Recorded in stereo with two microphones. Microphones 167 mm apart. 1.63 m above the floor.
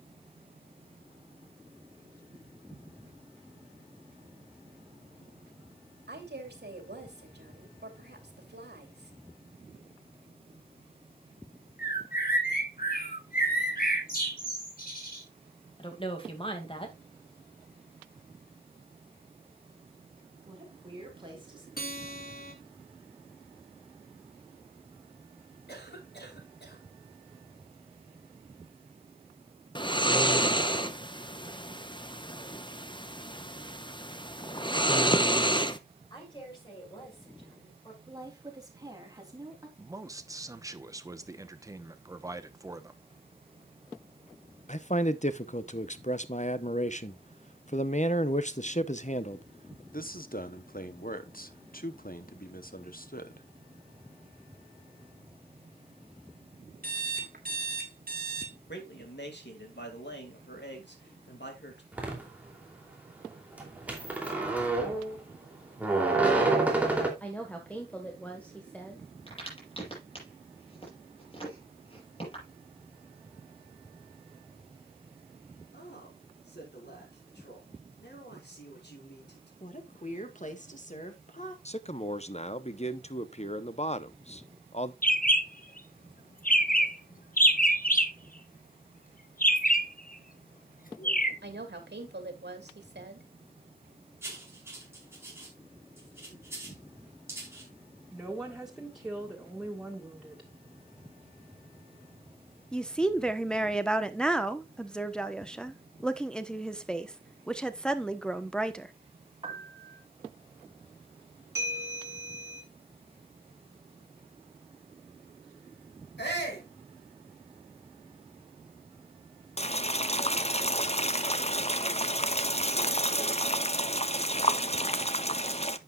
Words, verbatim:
I dare say it was, said Johnny, or perhaps the flies. I don't know if you mind that. What a weird place to sleep. Life with his pair has no... Most sumptuous was the entertainment provided for them. I find it difficult to express my admiration for the manner in which the ship is handled. This is done in plain words, too plain to be misunderstood. Greatly emaciated by the laying of her eggs and by her... I know how painful it was, he said. Oh, said the lad to the troll. Now I see what you mean to do. What a queer place to serve pop. Sycamores now begin to appear in the bottoms. On I know how painful it was, he said. No one has been killed and only one wounded. You seem very merry about it now, observed Alyosha, looking into his face, which had suddenly grown brighter. Hey!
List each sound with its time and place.
6.1 s a woman speaking: 70° right (ahead or behind), 2.5 m
11.8 s a bird: 55° left (ahead or behind), 4.5 m
15.8 s a woman speaking: 30° left (ahead or behind), 2.5 m
20.4 s a woman speaking: 25° right (ahead or behind), 4.5 m
21.8 s a guitar: 55° left (ahead or behind), 3 m
25.7 s a cough: 75° left (ahead or behind), 5.5 m
29.8 s snoring: 25° left (ahead or behind), 0.7 m
36.1 s a woman speaking: 25° left (ahead or behind), 6.5 m
38.1 s a woman speaking: 20° right (ahead or behind), 3.5 m
39.8 s a man speaking: 20° right (ahead or behind), 1.0 m
44.7 s a man speaking: 45° left (ahead or behind), 0.7 m
49.9 s a man speaking: 55° left (ahead or behind), 0.9 m
56.8 s an alarm clock: 55° right (ahead or behind), 3 m
58.7 s a man speaking: 85° left, 2.5 m
61.9 s a door slam: 10° right (ahead or behind), 3 m
67.2 s a woman speaking: 10° left (ahead or behind), 1.5 m
69.3 s a crack: 30° left (ahead or behind), 6 m
75.7 s a man speaking: 75° left (ahead or behind), 5 m
79.6 s a woman speaking: 45° left (ahead or behind), 1.7 m
81.7 s a man speaking: 40° left (ahead or behind), 0.8 m
85.0 s a bird: 50° left (ahead or behind), 1.0 m
91.4 s a woman speaking: 70° right (ahead or behind), 2.5 m
94.2 s writing: 15° right (ahead or behind), 4.5 m
98.1 s a woman speaking: 5° right (ahead or behind), 2 m
102.7 s a woman speaking: 5° left (ahead or behind), 1.0 m
109.4 s a piano: 30° right (ahead or behind), 1.8 m
111.5 s a bell: 15° right (ahead or behind), 4.5 m
116.2 s a shout: 80° left, 6 m
119.6 s boiling: 35° left (ahead or behind), 0.6 m